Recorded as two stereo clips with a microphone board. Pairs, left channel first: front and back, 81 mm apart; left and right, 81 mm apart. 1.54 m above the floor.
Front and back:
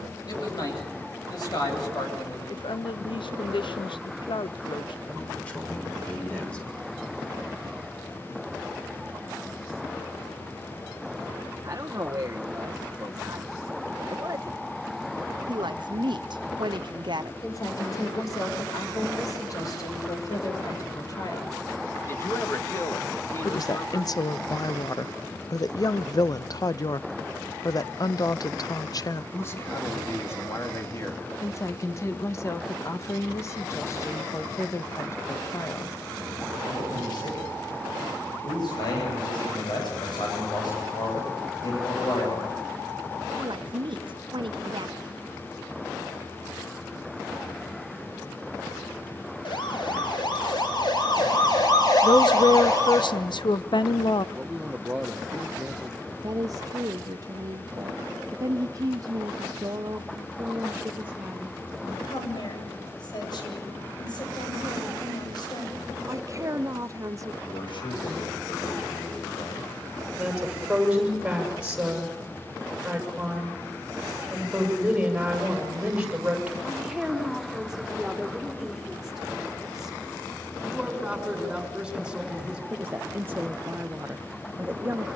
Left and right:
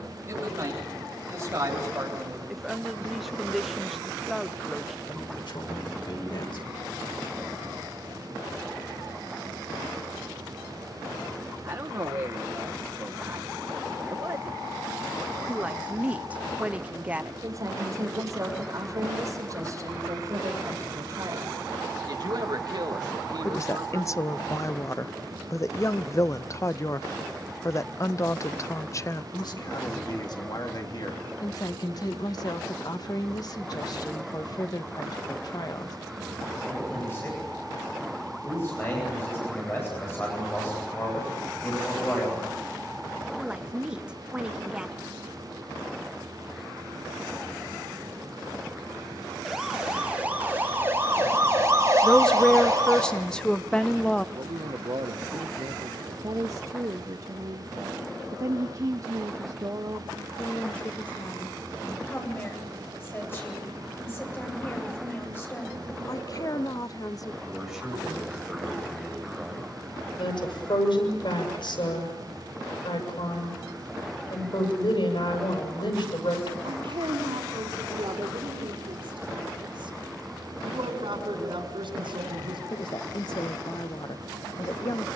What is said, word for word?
It was nice. The sky was sparkling. If under blue conditions, the cloud floats beneath the foam of the lens. I don't know where he wants to go back. What? Like meat, when he can get it. Since I can take myself and offer this suggestion for further practical trials. Did you ever kill a It was that insolent Bywater, or that young villain Todd York, or that undaunted Tom Champ. Whose account are these and why are they here? Since I content myself with offering this suggestion for further practical trials. What do you say? Whose fame is in the west and suddenly also forward in the royal. Like meat, when it can get it. Those rare persons who have been in love. That is true, returned. But then he came to me with his door open, bringing a bit of hand. Come here, said she, and sit down here and understand. I care not, answered he. That's a frozen fact, sir, I climbed. And both Vinny and I want to rinse the red. I care not, answered the other, but he thinks to George offered enough Christmas. It was that insolent Bywater, or that young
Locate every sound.
0.3 s a man speaking: 35° right, 8 m
2.5 s a woman speaking: straight ahead, 0.7 m
5.1 s a man speaking: 75° left, 7 m
11.6 s a man speaking: 130° right, 1.3 m
15.5 s a woman speaking: 165° right, 0.8 m
17.4 s a woman speaking: 40° right, 7 m
22.1 s a woman speaking: 55° right, 2.5 m
23.4 s a woman speaking: 40° left, 0.6 m
29.3 s a man speaking: 55° left, 3 m
31.4 s a woman speaking: 50° left, 1.7 m
36.6 s a man speaking: 25° left, 10 m
43.4 s a woman speaking: 170° right, 1.2 m
49.5 s a siren: straight ahead, 3 m; by 53.0 s 40° right, 7.5 m
52.0 s a woman speaking: 10° left, 0.9 m
54.4 s a man speaking: 105° right, 1.1 m
56.2 s a woman speaking: 135° right, 0.7 m
60.4 s a woman speaking: 115° left, 1.9 m
62.1 s a woman speaking: 25° left, 8.5 m
66.1 s a woman speaking: 130° left, 0.6 m
67.4 s a man speaking: 5° right, 7.5 m
70.2 s a woman speaking: 105° left, 8 m
76.6 s a woman speaking: 95° right, 4.5 m
80.6 s a man speaking: 100° right, 5.5 m
82.7 s a woman speaking: 115° left, 0.8 m